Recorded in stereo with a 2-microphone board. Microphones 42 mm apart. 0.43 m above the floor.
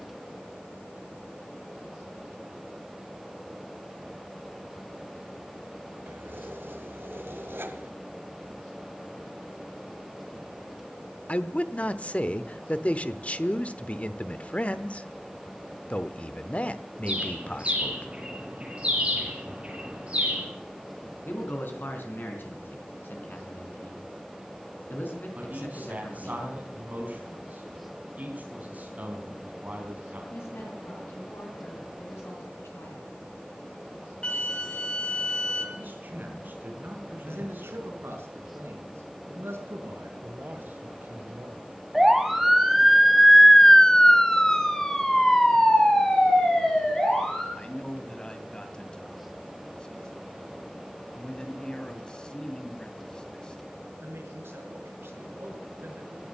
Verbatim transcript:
I would not say that they should choose to be intimate friends, though even that may be possible. We will go as far as a marriage interview, said Catherine. Elizabeth but each sat silent and motionless. Each was a stone in the wide house. Miss Meadow brought before her the result of the trial. Miss Chance did not present. It's in the triple process. It must provide a large between one. I know that I've got the job, with an air of seeming recklessness. That makes himself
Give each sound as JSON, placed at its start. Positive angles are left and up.
{"t": 6.1, "sound": "keys jangling", "side_deg": -60, "distance_m": 1.5}
{"t": 11.3, "sound": "a man speaking", "side_deg": 30, "distance_m": 0.9}
{"t": 17.1, "sound": "a bird", "side_deg": -25, "distance_m": 10.0}
{"t": 21.2, "sound": "a man speaking", "side_deg": 50, "distance_m": 4.5}
{"t": 25.4, "sound": "a man speaking", "side_deg": -40, "distance_m": 4.0}
{"t": 30.3, "sound": "a woman speaking", "side_deg": 85, "distance_m": 10.0}
{"t": 34.2, "sound": "a flute", "side_deg": 25, "distance_m": 3.0}
{"t": 35.8, "sound": "a man speaking", "side_deg": -45, "distance_m": 4.5}
{"t": 37.2, "sound": "a man speaking", "side_deg": -75, "distance_m": 5.0}
{"t": 40.2, "sound": "a man speaking", "side_deg": -50, "distance_m": 1.7}
{"t": 41.9, "sound": "a siren", "side_deg": -5, "distance_m": 2.5}
{"t": 47.5, "sound": "a man speaking", "side_deg": 20, "distance_m": 2.5}
{"t": 54.0, "sound": "a woman speaking", "side_deg": -65, "distance_m": 5.5}